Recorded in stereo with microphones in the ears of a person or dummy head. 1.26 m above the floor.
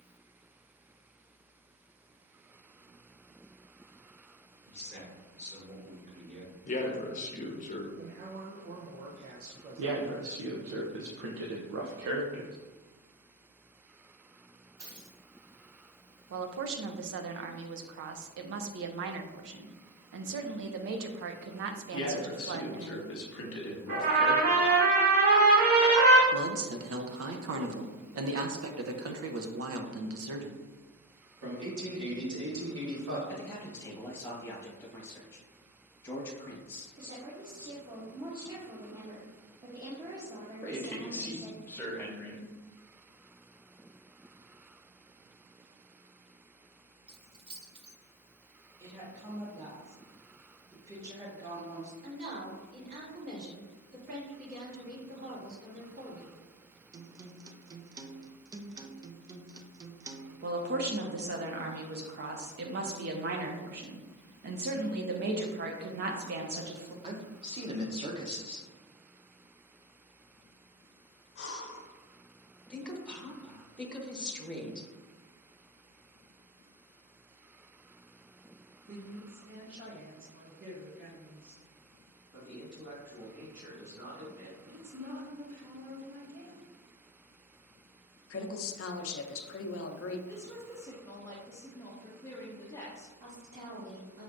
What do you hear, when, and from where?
4.7 s a man speaking: 35° right (ahead or behind), 1.7 m
6.7 s a man speaking: 40° left (ahead or behind), 0.6 m
8.0 s a man speaking: 55° right (ahead or behind), 0.6 m
9.8 s a man speaking: 80° right, 0.5 m
14.8 s a dropped coin: 20° right (ahead or behind), 1.8 m
16.3 s a woman speaking: 70° right (ahead or behind), 0.5 m
21.9 s a man speaking: 65° left (ahead or behind), 1.0 m
23.9 s a trumpet: 55° right (ahead or behind), 0.9 m
26.3 s a man speaking: 75° right (ahead or behind), 0.7 m
31.4 s a man speaking: 85° right, 1.9 m
33.3 s a man speaking: 10° left (ahead or behind), 1.0 m
37.0 s a woman speaking: 20° right (ahead or behind), 0.8 m
40.6 s a man speaking: 10° left (ahead or behind), 0.9 m
47.1 s keys jangling: 35° right (ahead or behind), 0.7 m
48.8 s a woman speaking: 20° right (ahead or behind), 1.3 m
52.0 s a woman speaking: 50° right (ahead or behind), 1.9 m
56.9 s a guitar: 20° right (ahead or behind), 0.5 m
60.4 s a woman speaking: 55° right (ahead or behind), 0.7 m
67.0 s a man speaking: 25° right (ahead or behind), 0.8 m
71.3 s breathing: 65° left (ahead or behind), 1.1 m
72.7 s a woman speaking: 5° left (ahead or behind), 0.9 m
78.9 s a woman speaking: 70° right (ahead or behind), 1.4 m
82.3 s a man speaking: 25° right (ahead or behind), 1.9 m
84.7 s a woman speaking: 70° right (ahead or behind), 1.7 m
88.3 s a woman speaking: 70° left (ahead or behind), 0.6 m
90.3 s a woman speaking: 15° left (ahead or behind), 0.6 m
93.2 s a woman speaking: 60° right (ahead or behind), 1.9 m